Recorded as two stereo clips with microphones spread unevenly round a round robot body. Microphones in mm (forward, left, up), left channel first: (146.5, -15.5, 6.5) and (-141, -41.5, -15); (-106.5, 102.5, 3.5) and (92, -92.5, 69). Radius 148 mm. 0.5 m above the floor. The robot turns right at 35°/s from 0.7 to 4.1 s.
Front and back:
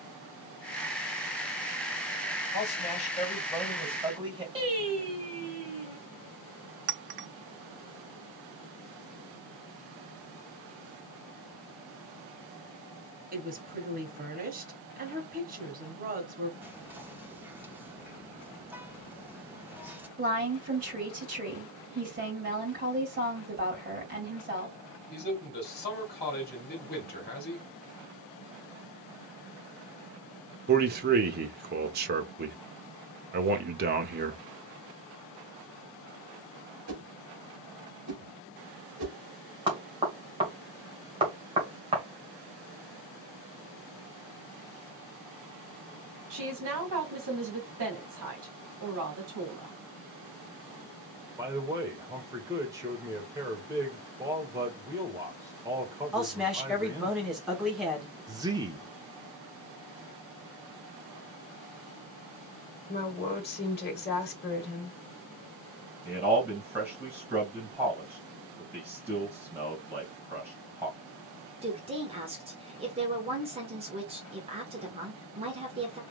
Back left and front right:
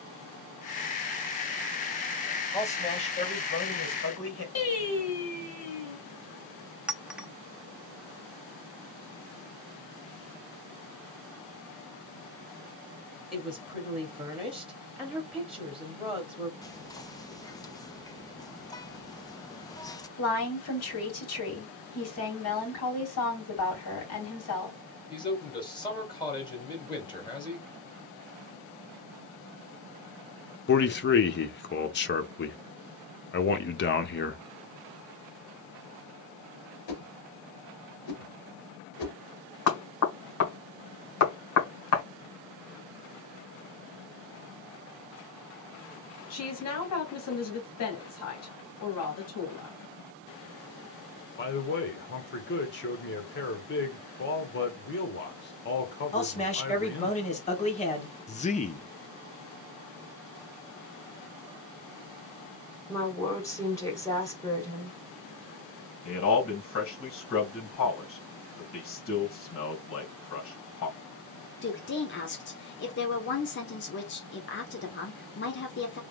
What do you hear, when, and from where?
2.5 s a man speaking: 60° left, 3 m; by 4.5 s 115° left, 3 m
4.5 s singing: 115° left, 3 m
6.9 s a clink: 140° right, 0.5 m
13.3 s a woman speaking: 145° right, 1.4 m
16.6 s whispering: 120° left, 0.7 m
20.2 s a woman speaking: 125° left, 3 m
25.1 s a man speaking: 65° left, 2.5 m
30.7 s a man speaking: 145° left, 0.9 m
36.9 s a whoosh: 135° left, 2.5 m
39.7 s knocking: 115° left, 1.8 m
46.3 s a woman speaking: 155° left, 2.5 m
51.4 s a man speaking: 110° left, 1.6 m
56.1 s a man speaking: 100° left, 1.4 m
58.3 s a man speaking: 120° left, 0.8 m
62.9 s a woman speaking: 65° left, 1.8 m
66.0 s a man speaking: 105° left, 2.5 m
71.6 s a woman speaking: 125° left, 1.2 m